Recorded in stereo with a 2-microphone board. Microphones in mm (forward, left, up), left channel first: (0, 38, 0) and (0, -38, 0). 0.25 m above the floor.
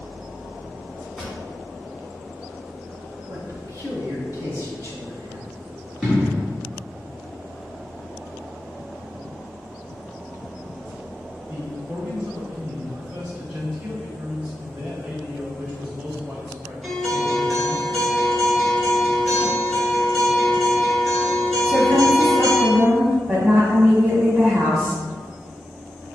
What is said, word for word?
What a peculiar taste you children have. The organs of opinion refers to genteel ignorance of their idea which was most widespread. Sir Francis left the room, but not immediately the house.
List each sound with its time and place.
1.2 s a pop: 5° right (ahead or behind), 1.0 m
3.3 s a man speaking: 45° right (ahead or behind), 1.8 m
6.0 s an explosion: 5° left (ahead or behind), 2.0 m
11.5 s a man speaking: 10° right (ahead or behind), 1.6 m
16.8 s a guitar: 5° left (ahead or behind), 0.9 m
21.6 s a woman speaking: 25° right (ahead or behind), 1.7 m